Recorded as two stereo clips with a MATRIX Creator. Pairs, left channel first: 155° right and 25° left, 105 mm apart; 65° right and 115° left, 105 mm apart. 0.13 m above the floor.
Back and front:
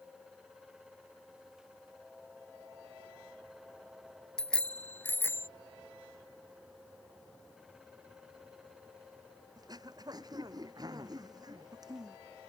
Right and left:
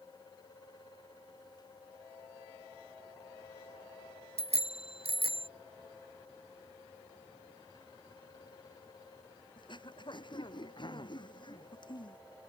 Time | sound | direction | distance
4.4 | a bicycle bell | 120° left | ?
9.6 | throat clearing | 30° right | ?